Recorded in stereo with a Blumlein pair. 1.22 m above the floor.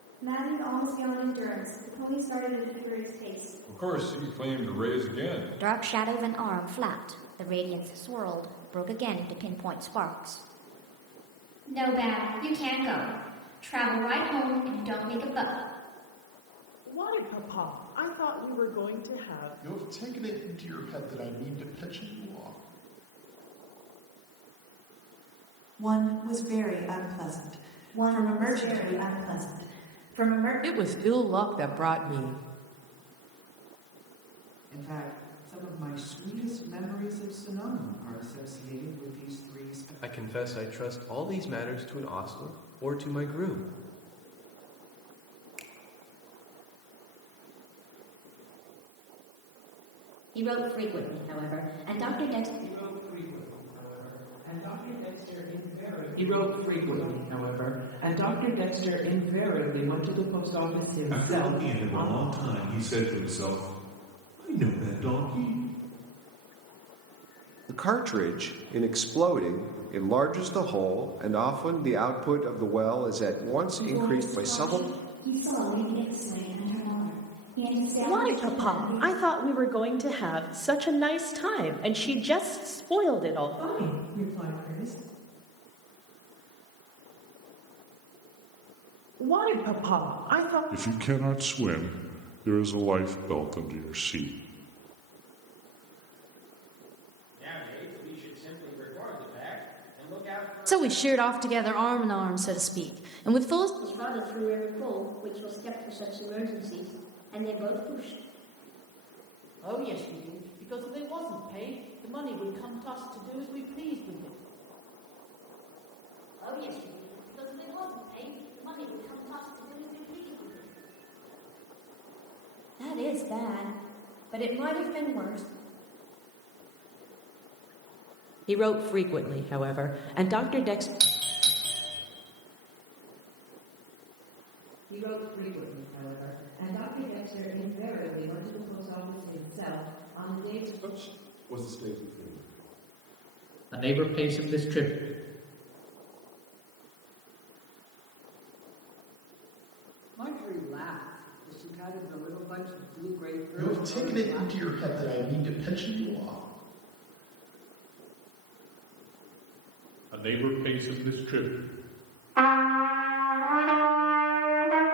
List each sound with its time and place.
0.2 s a woman speaking: 60° right, 2.5 m
3.7 s a man speaking: 10° right, 1.7 m
5.5 s a woman speaking: 45° right, 0.6 m
11.7 s a woman speaking: 20° right, 4 m
16.9 s a woman speaking: 65° left, 0.5 m
19.6 s a man speaking: 10° right, 1.9 m
25.8 s a woman speaking: 10° right, 3 m
27.9 s a woman speaking: 55° right, 2.5 m
30.6 s a woman speaking: 25° right, 0.8 m
34.7 s a woman speaking: 15° right, 3 m
40.0 s a man speaking: 5° left, 1.0 m
45.6 s a finger snap: 10° right, 0.7 m
50.4 s a woman speaking: 40° right, 2 m
52.6 s a woman speaking: 70° right, 3.5 m
56.2 s a woman speaking: 60° right, 1.8 m
61.1 s a man speaking: 30° right, 2 m
67.7 s a man speaking: 30° right, 0.8 m
73.8 s a woman speaking: 65° right, 1.6 m
78.0 s a woman speaking: 5° right, 0.8 m
83.6 s a woman speaking: 25° right, 4.5 m
89.2 s a woman speaking: 55° right, 0.7 m
90.7 s a man speaking: 20° right, 0.6 m
97.4 s a man speaking: 50° right, 4.5 m
100.7 s a woman speaking: 20° right, 0.6 m
103.8 s a woman speaking: 15° right, 4 m
109.6 s a woman speaking: 10° right, 1.6 m
116.4 s a woman speaking: 55° right, 4.5 m
122.8 s a woman speaking: 15° right, 2.5 m
128.5 s a woman speaking: 5° left, 0.9 m
131.0 s a doorbell: 40° right, 2 m
134.9 s a woman speaking: 65° right, 1.3 m
140.8 s a man speaking: 40° right, 2 m
143.7 s a man speaking: straight ahead, 2.0 m
150.2 s a man speaking: 35° right, 2.5 m
153.6 s a man speaking: 25° right, 4.5 m
160.1 s a man speaking: 50° right, 1.2 m
162.4 s a trumpet: 30° right, 2 m